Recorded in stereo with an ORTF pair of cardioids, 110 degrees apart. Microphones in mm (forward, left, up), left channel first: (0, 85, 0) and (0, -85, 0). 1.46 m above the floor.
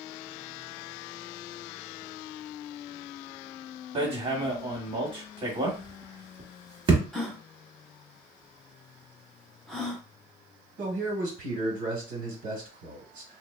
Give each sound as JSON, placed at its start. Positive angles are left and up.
{"t": 4.0, "sound": "hammering", "azimuth_deg": -30, "distance_m": 0.9}
{"t": 7.1, "sound": "a gasp", "azimuth_deg": 5, "distance_m": 0.6}
{"t": 10.8, "sound": "a man speaking", "azimuth_deg": -60, "distance_m": 1.2}